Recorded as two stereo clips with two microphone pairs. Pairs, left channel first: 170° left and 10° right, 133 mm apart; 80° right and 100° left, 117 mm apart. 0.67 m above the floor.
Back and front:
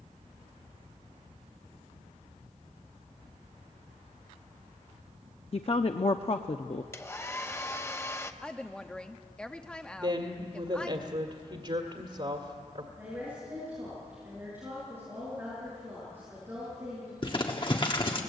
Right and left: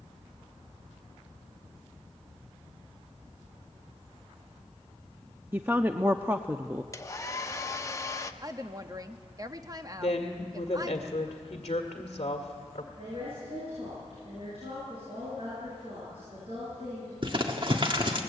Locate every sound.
5.5 s a woman speaking: 165° left, 0.7 m
6.9 s a hair dryer: 130° right, 0.9 m
8.4 s a woman speaking: 90° left, 1.0 m
10.0 s a woman speaking: 50° right, 1.8 m
13.0 s a woman speaking: 60° left, 8.5 m
17.2 s crumpling: 130° left, 1.8 m